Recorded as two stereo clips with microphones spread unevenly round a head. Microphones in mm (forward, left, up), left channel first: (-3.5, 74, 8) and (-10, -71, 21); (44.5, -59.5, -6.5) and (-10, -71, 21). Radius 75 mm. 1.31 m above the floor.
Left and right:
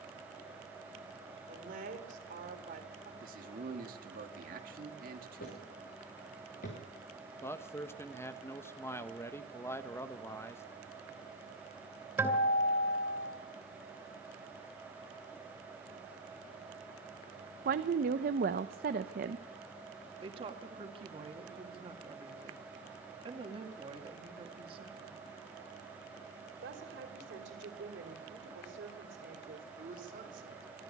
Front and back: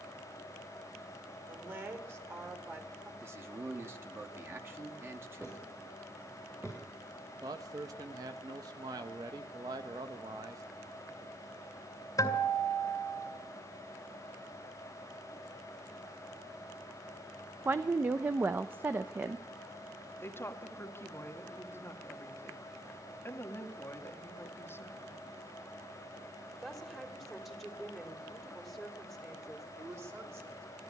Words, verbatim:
The legs are bipolar. This is willingness to both be action and to. But Thurston had no smile ready, polite or otherwise. One who knew him well said of him, "They taught the perky boy that he was not everything, and the limp boy that he hoped himself." Thus a high percentage of women in comfortable circumstances lose sunset.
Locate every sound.
1.5 s a woman speaking: 125° right, 4 m
3.2 s a man speaking: 125° right, 2.5 m
5.4 s footsteps: 120° left, 6 m
7.4 s a man speaking: 160° left, 1.2 m
12.2 s a guitar: 20° right, 3 m
17.6 s a woman speaking: 120° right, 0.9 m
20.2 s a woman speaking: 35° right, 2 m
26.6 s a woman speaking: 90° right, 4 m
29.8 s a man speaking: 125° right, 4 m